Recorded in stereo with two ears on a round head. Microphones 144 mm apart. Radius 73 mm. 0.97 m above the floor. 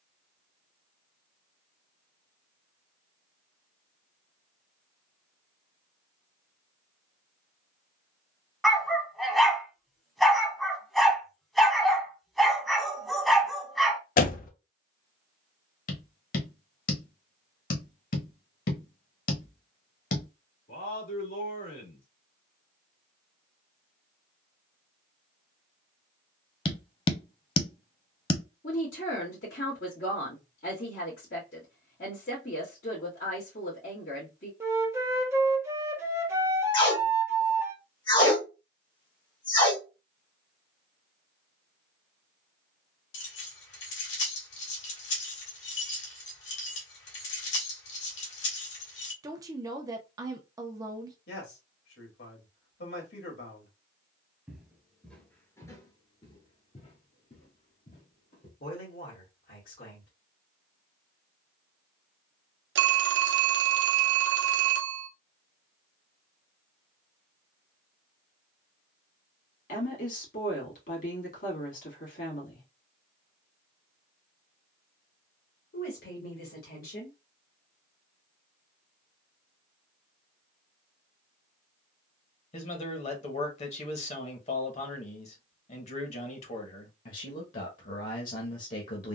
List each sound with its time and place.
8.6 s a dog barking: centre (ahead or behind), 0.8 m
14.2 s a door slam: 50° left (ahead or behind), 0.6 m
15.9 s tapping: 60° left (ahead or behind), 1.1 m
20.7 s a man speaking: 55° left (ahead or behind), 2 m
26.6 s tapping: 35° left (ahead or behind), 0.7 m
28.6 s a woman speaking: 55° left (ahead or behind), 1.9 m
34.6 s a flute: 15° right (ahead or behind), 0.7 m
36.7 s tape being pulled: 25° left (ahead or behind), 1.1 m
43.1 s keys jangling: 85° left, 1.4 m
49.2 s a woman speaking: 20° right (ahead or behind), 0.6 m
51.3 s a man speaking: 70° left (ahead or behind), 1.9 m
54.5 s footsteps: 5° right (ahead or behind), 1.1 m; by 58.5 s 50° left (ahead or behind), 1.8 m
58.6 s a man speaking: 50° left (ahead or behind), 1.8 m
62.8 s a phone ringing: 80° right, 0.7 m
69.7 s a woman speaking: 50° left (ahead or behind), 2 m
75.7 s a woman speaking: 65° left (ahead or behind), 1.3 m
82.5 s a man speaking: 45° left (ahead or behind), 0.9 m
87.0 s a man speaking: 50° left (ahead or behind), 1.0 m